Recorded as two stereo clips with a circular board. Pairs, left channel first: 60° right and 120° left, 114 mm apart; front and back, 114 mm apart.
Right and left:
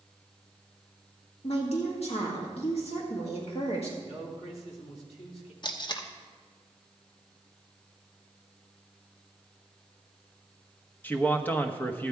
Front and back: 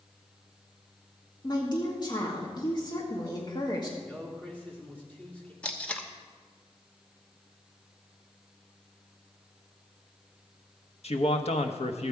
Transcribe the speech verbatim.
My dear child, you certainly encourage. Ja, Chris is Mustunski. She walked on for a few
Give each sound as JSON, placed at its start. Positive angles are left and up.
{"t": 1.4, "sound": "a woman speaking", "azimuth_deg": -45, "distance_m": 1.7}
{"t": 4.0, "sound": "a man speaking", "azimuth_deg": -80, "distance_m": 3.0}
{"t": 5.6, "sound": "tape being pulled", "azimuth_deg": -75, "distance_m": 1.0}
{"t": 11.0, "sound": "a man speaking", "azimuth_deg": 15, "distance_m": 1.0}